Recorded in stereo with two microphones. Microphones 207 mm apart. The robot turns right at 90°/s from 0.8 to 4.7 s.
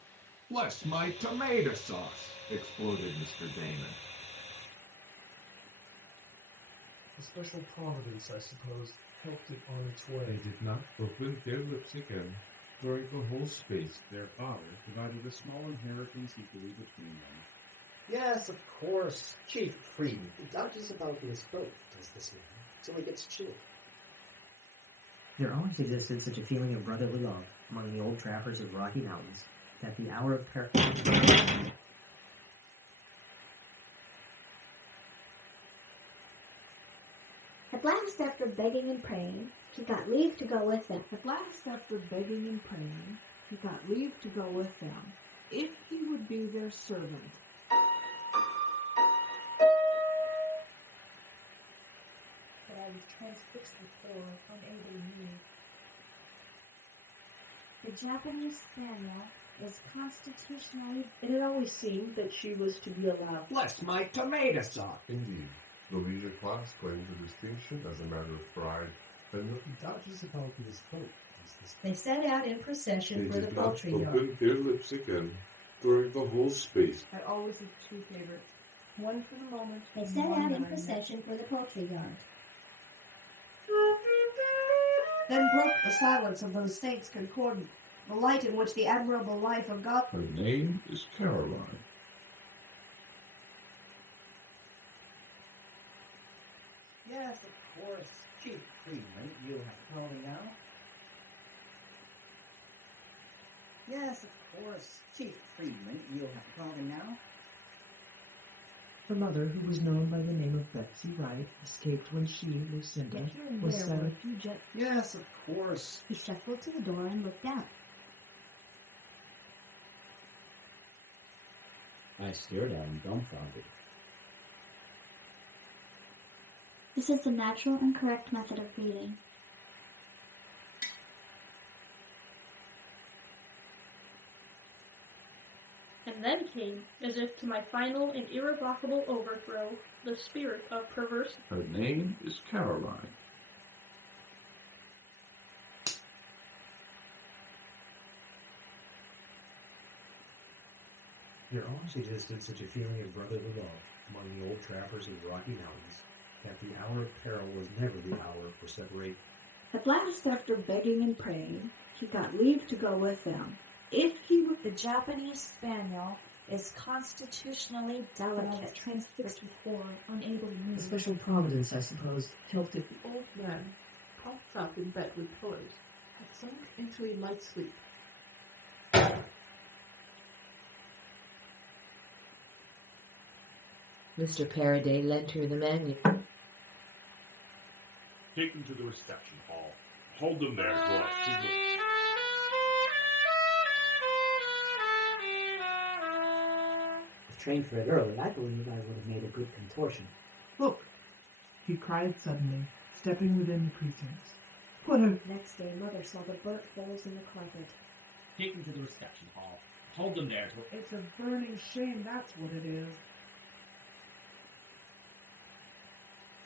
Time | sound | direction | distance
0.5 | a man speaking | 30° right (ahead or behind) | 1.1 m
7.2 | a man speaking | 20° left (ahead or behind) | 2.5 m
10.3 | a man speaking | 40° left (ahead or behind) | 1.7 m
14.1 | a man speaking | 45° left (ahead or behind) | 1.7 m
18.1 | a man speaking | 25° right (ahead or behind) | 2.5 m
20.4 | a man speaking | 20° right (ahead or behind) | 2.5 m
25.4 | a man speaking | 10° right (ahead or behind) | 1.2 m
30.7 | a rattle | 35° right (ahead or behind) | 0.5 m
37.7 | a woman speaking | 25° left (ahead or behind) | 1.6 m
41.1 | a woman speaking | 25° left (ahead or behind) | 1.2 m
47.7 | a piano | 15° left (ahead or behind) | 2.5 m
52.7 | a woman speaking | 25° right (ahead or behind) | 2.5 m
57.8 | a woman speaking | 40° left (ahead or behind) | 2.0 m
61.2 | a woman speaking | 40° left (ahead or behind) | 1.5 m
63.5 | a man speaking | 35° left (ahead or behind) | 1.3 m
65.1 | a man speaking | 20° left (ahead or behind) | 2 m
69.7 | a man speaking | 20° left (ahead or behind) | 2.5 m
71.8 | a woman speaking | 35° right (ahead or behind) | 1.9 m
73.2 | a man speaking | 15° left (ahead or behind) | 2 m
77.1 | a woman speaking | 20° left (ahead or behind) | 2 m
80.0 | a woman speaking | 35° left (ahead or behind) | 2.0 m
83.7 | a flute | 35° left (ahead or behind) | 1.7 m
85.3 | a woman speaking | centre (ahead or behind) | 2.5 m
90.1 | a man speaking | 30° left (ahead or behind) | 2 m
97.0 | a man speaking | 10° left (ahead or behind) | 2.5 m
103.9 | a man speaking | 15° right (ahead or behind) | 1.9 m
109.1 | a woman speaking | 20° right (ahead or behind) | 1.3 m
113.1 | a woman speaking | 10° right (ahead or behind) | 1.3 m
114.7 | a man speaking | centre (ahead or behind) | 2 m
116.1 | a woman speaking | 15° right (ahead or behind) | 1.5 m
122.2 | a man speaking | 30° right (ahead or behind) | 2 m
127.0 | a woman speaking | 30° right (ahead or behind) | 1.5 m
130.8 | tapping | 45° left (ahead or behind) | 0.5 m
136.1 | a woman speaking | 5° right (ahead or behind) | 2.5 m
141.5 | a man speaking | 5° right (ahead or behind) | 1.2 m
145.9 | a finger snap | 15° right (ahead or behind) | 1.0 m
151.5 | a man speaking | 30° left (ahead or behind) | 1.7 m
158.1 | a guitar | 25° left (ahead or behind) | 1.2 m
159.7 | a woman speaking | 25° left (ahead or behind) | 1.4 m
164.6 | a woman speaking | 30° right (ahead or behind) | 1.8 m
168.4 | a woman speaking | 30° right (ahead or behind) | 1.2 m
170.8 | a man speaking | 40° left (ahead or behind) | 1.7 m
172.9 | a woman speaking | 15° left (ahead or behind) | 1.7 m
178.9 | a gunshot | 5° left (ahead or behind) | 2.5 m
184.2 | a woman speaking | 20° right (ahead or behind) | 1.3 m
186.0 | knocking | 5° left (ahead or behind) | 1.0 m
188.4 | a man speaking | 30° right (ahead or behind) | 1.7 m
190.6 | a trumpet | 30° right (ahead or behind) | 2.5 m
197.3 | a man speaking | 15° right (ahead or behind) | 2 m
200.6 | a woman speaking | 5° left (ahead or behind) | 1.0 m
205.2 | a woman speaking | 30° left (ahead or behind) | 1.2 m
208.4 | a man speaking | 35° right (ahead or behind) | 2 m
210.7 | a woman speaking | centre (ahead or behind) | 2.5 m